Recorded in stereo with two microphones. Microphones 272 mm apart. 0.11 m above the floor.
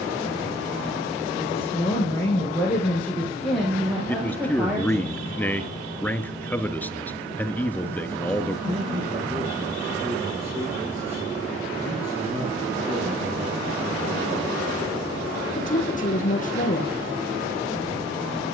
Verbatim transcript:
It was pure greed, nay, rank covetousness, an evil thing all the Come qui parlò dice Gesù disse: "Se un altro vuole essere mio servo, The temperature is much lower.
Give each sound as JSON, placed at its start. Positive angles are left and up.
{"t": 1.4, "sound": "a woman speaking", "side_deg": 20, "distance_m": 5.0}
{"t": 4.1, "sound": "a man speaking", "side_deg": 5, "distance_m": 1.2}
{"t": 8.7, "sound": "a man speaking", "side_deg": -20, "distance_m": 5.0}
{"t": 15.5, "sound": "a woman speaking", "side_deg": 30, "distance_m": 4.5}